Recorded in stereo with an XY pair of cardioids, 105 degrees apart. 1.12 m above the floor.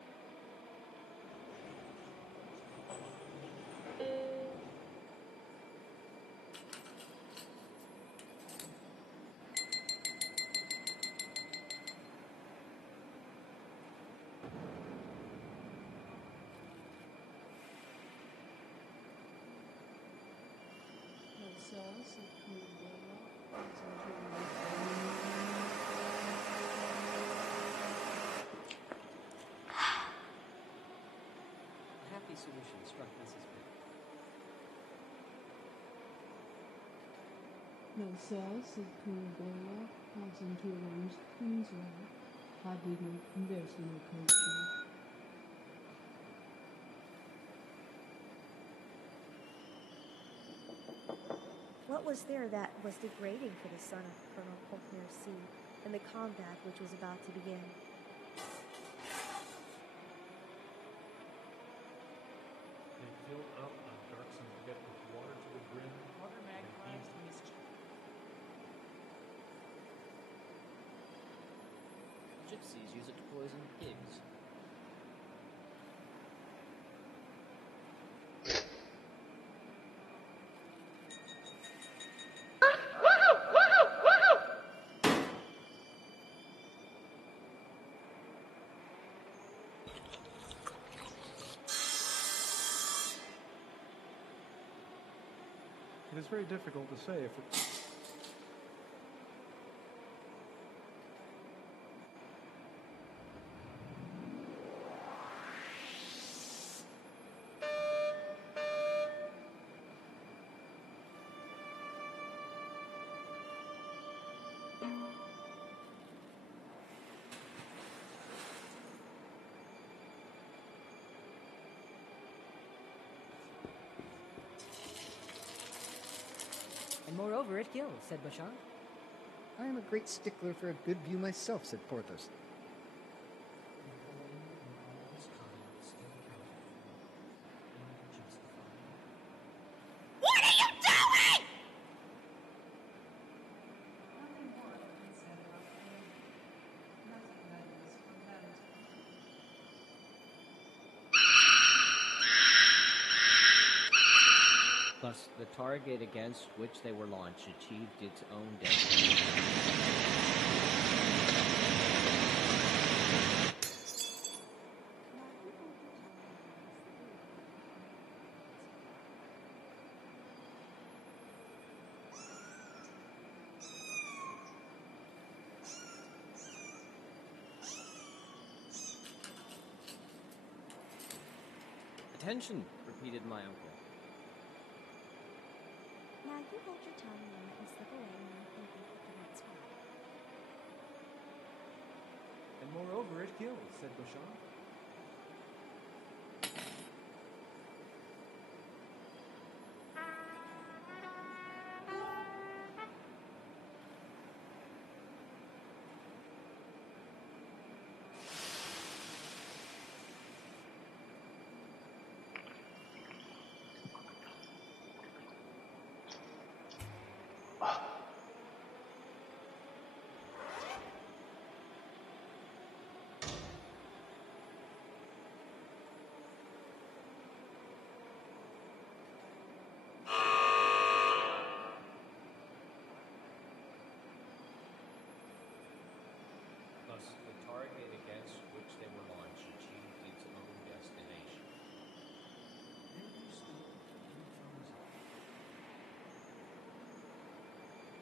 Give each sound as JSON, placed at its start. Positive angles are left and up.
{"t": 1.2, "sound": "footsteps", "azimuth_deg": 70, "distance_m": 5.5}
{"t": 4.0, "sound": "a piano", "azimuth_deg": -25, "distance_m": 0.9}
{"t": 6.5, "sound": "a squeak", "azimuth_deg": 30, "distance_m": 3.0}
{"t": 9.5, "sound": "tapping", "azimuth_deg": 40, "distance_m": 1.5}
{"t": 14.4, "sound": "an explosion", "azimuth_deg": -45, "distance_m": 0.9}
{"t": 21.4, "sound": "a woman speaking", "azimuth_deg": 5, "distance_m": 2.5}
{"t": 23.5, "sound": "a blender", "azimuth_deg": -55, "distance_m": 2.5}
{"t": 28.5, "sound": "a pop", "azimuth_deg": 15, "distance_m": 1.9}
{"t": 32.0, "sound": "a man speaking", "azimuth_deg": 45, "distance_m": 2.5}
{"t": 38.0, "sound": "a woman speaking", "azimuth_deg": 10, "distance_m": 1.5}
{"t": 44.3, "sound": "a buzzer", "azimuth_deg": -5, "distance_m": 0.7}
{"t": 50.5, "sound": "knocking", "azimuth_deg": 20, "distance_m": 4.0}
{"t": 51.9, "sound": "a woman speaking", "azimuth_deg": -65, "distance_m": 1.0}
{"t": 58.4, "sound": "dishes clattering", "azimuth_deg": 25, "distance_m": 1.6}
{"t": 63.0, "sound": "a man speaking", "azimuth_deg": -45, "distance_m": 5.0}
{"t": 66.2, "sound": "a woman speaking", "azimuth_deg": 5, "distance_m": 2.5}
{"t": 72.4, "sound": "a man speaking", "azimuth_deg": -60, "distance_m": 1.2}
{"t": 73.8, "sound": "a pop", "azimuth_deg": -25, "distance_m": 5.0}
{"t": 78.5, "sound": "a whoosh", "azimuth_deg": 10, "distance_m": 1.7}
{"t": 81.1, "sound": "tapping", "azimuth_deg": 55, "distance_m": 5.0}
{"t": 82.6, "sound": "a scream", "azimuth_deg": -10, "distance_m": 1.0}
{"t": 85.0, "sound": "a door slam", "azimuth_deg": 10, "distance_m": 1.4}
{"t": 89.9, "sound": "chewing", "azimuth_deg": -5, "distance_m": 0.9}
{"t": 91.7, "sound": "sawing", "azimuth_deg": -65, "distance_m": 1.5}
{"t": 96.1, "sound": "a man speaking", "azimuth_deg": -45, "distance_m": 1.0}
{"t": 97.5, "sound": "breaking glass", "azimuth_deg": -65, "distance_m": 4.5}
{"t": 102.9, "sound": "a whoosh", "azimuth_deg": 45, "distance_m": 2.0}
{"t": 107.6, "sound": "a fire alarm", "azimuth_deg": 5, "distance_m": 5.0}
{"t": 111.1, "sound": "a violin", "azimuth_deg": -70, "distance_m": 7.5}
{"t": 114.8, "sound": "a snare drum", "azimuth_deg": 65, "distance_m": 1.6}
{"t": 117.3, "sound": "a splash", "azimuth_deg": -65, "distance_m": 6.5}
{"t": 123.3, "sound": "writing", "azimuth_deg": 50, "distance_m": 1.8}
{"t": 124.6, "sound": "frying", "azimuth_deg": 20, "distance_m": 4.0}
{"t": 127.1, "sound": "a man speaking", "azimuth_deg": 40, "distance_m": 0.6}
{"t": 129.6, "sound": "a man speaking", "azimuth_deg": 5, "distance_m": 0.9}
{"t": 133.8, "sound": "a man speaking", "azimuth_deg": 55, "distance_m": 9.0}
{"t": 140.2, "sound": "a shout", "azimuth_deg": -25, "distance_m": 1.1}
{"t": 144.2, "sound": "a woman speaking", "azimuth_deg": -65, "distance_m": 9.5}
{"t": 151.1, "sound": "a scream", "azimuth_deg": 0, "distance_m": 1.1}
{"t": 155.0, "sound": "a man speaking", "azimuth_deg": 15, "distance_m": 0.5}
{"t": 158.6, "sound": "a bird", "azimuth_deg": -65, "distance_m": 0.9}
{"t": 163.6, "sound": "dishes clattering", "azimuth_deg": -65, "distance_m": 2.0}
{"t": 165.1, "sound": "a woman speaking", "azimuth_deg": -20, "distance_m": 2.5}
{"t": 172.1, "sound": "a cat meowing", "azimuth_deg": -55, "distance_m": 4.0}
{"t": 179.1, "sound": "a squeak", "azimuth_deg": 20, "distance_m": 3.0}
{"t": 182.1, "sound": "a man speaking", "azimuth_deg": 50, "distance_m": 0.7}
{"t": 186.2, "sound": "a woman speaking", "azimuth_deg": 65, "distance_m": 1.3}
{"t": 192.6, "sound": "a man speaking", "azimuth_deg": -55, "distance_m": 1.8}
{"t": 196.4, "sound": "cutlery clinking", "azimuth_deg": -25, "distance_m": 1.3}
{"t": 199.9, "sound": "a trumpet", "azimuth_deg": 30, "distance_m": 2.0}
{"t": 201.9, "sound": "a child speaking", "azimuth_deg": -65, "distance_m": 10.0}
{"t": 208.1, "sound": "a splash", "azimuth_deg": 30, "distance_m": 1.2}
{"t": 212.3, "sound": "a gasp", "azimuth_deg": 20, "distance_m": 4.5}
{"t": 216.8, "sound": "a pop", "azimuth_deg": 30, "distance_m": 3.0}
{"t": 220.2, "sound": "a zipper", "azimuth_deg": 65, "distance_m": 3.0}
{"t": 223.2, "sound": "a door slam", "azimuth_deg": -55, "distance_m": 4.0}
{"t": 230.1, "sound": "a car horn", "azimuth_deg": 45, "distance_m": 5.0}
{"t": 236.9, "sound": "a man speaking", "azimuth_deg": -55, "distance_m": 4.5}
{"t": 242.9, "sound": "a man speaking", "azimuth_deg": 50, "distance_m": 8.0}